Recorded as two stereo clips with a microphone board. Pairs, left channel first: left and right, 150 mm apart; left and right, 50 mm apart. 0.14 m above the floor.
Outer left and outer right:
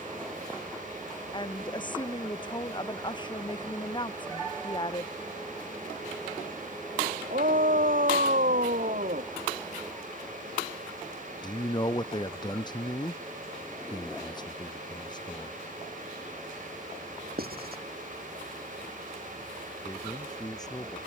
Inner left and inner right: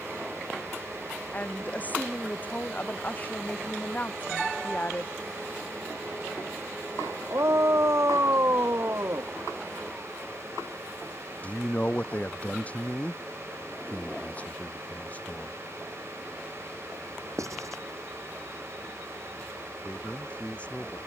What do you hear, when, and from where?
1.3 s a woman speaking: 30° left (ahead or behind)
7.3 s a shout: 65° right (ahead or behind)
11.4 s a man speaking: 30° left (ahead or behind)
17.4 s writing: 85° right
19.8 s a man speaking: 25° left (ahead or behind)